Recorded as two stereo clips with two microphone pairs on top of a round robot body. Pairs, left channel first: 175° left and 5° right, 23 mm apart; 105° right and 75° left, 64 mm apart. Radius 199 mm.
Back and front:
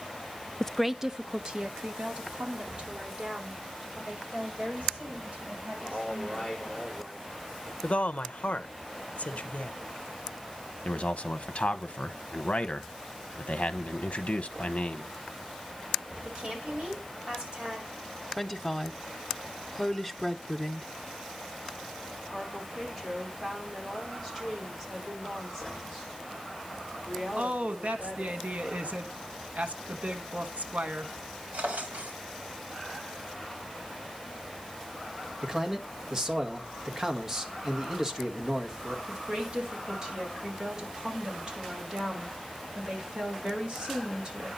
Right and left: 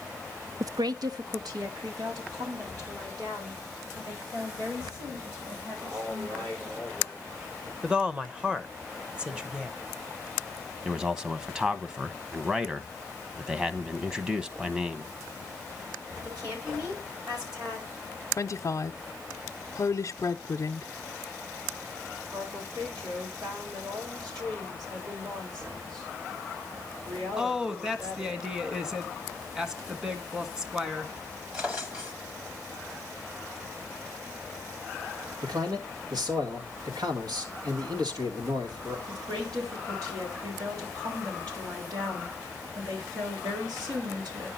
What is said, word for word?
With great difficulty I prevailed upon them to lie down, and they fell very soon into a heavy sleep. All right, all right. With all my heart, said Tregear. There was also a photographer and writer, but they hadn't been introduced by name. The camp, you mean? Asked Tad. Twenty-five. Polish bread pudding. Arthur Preacher found that all his dreams had been nonsense. Reality oh, that's the idea, is it? Asked the big bluff squire. The climate, the soil, the commerce, and the industry of the north were... With great difficulty I prevailed upon them to lie down, and they fell very soon into a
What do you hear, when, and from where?
0.6 s a woman speaking: 115° left, 0.5 m; by 6.8 s 40° left, 8 m
5.8 s a man speaking: 95° left, 4 m
7.8 s a woman speaking: 160° left, 0.7 m
10.8 s a man speaking: 160° left, 1.1 m
16.1 s a woman speaking: 55° left, 6 m
18.4 s a woman speaking: 110° right, 0.9 m
22.3 s a woman speaking: 85° left, 3.5 m
27.4 s a woman speaking: 5° right, 1.3 m
31.5 s a drawer: 10° left, 1.6 m
35.4 s a man speaking: 65° left, 1.9 m
39.1 s a woman speaking: 60° left, 3 m